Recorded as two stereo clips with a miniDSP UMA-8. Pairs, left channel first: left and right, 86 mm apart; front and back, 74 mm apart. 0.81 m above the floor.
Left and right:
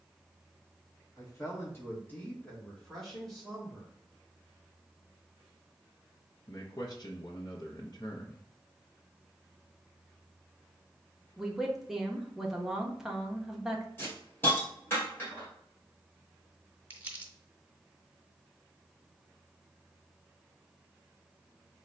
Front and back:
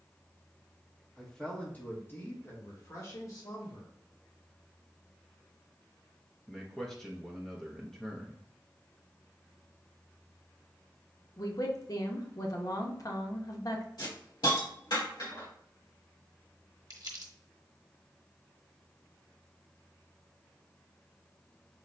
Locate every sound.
1.2 s a man speaking: 80° left, 1.1 m; by 3.9 s 5° right, 1.6 m
6.5 s a man speaking: 80° left, 0.6 m
11.4 s a woman speaking: 10° right, 0.7 m
14.0 s a hiss: 25° left, 1.8 m
16.9 s crumpling: 155° right, 0.9 m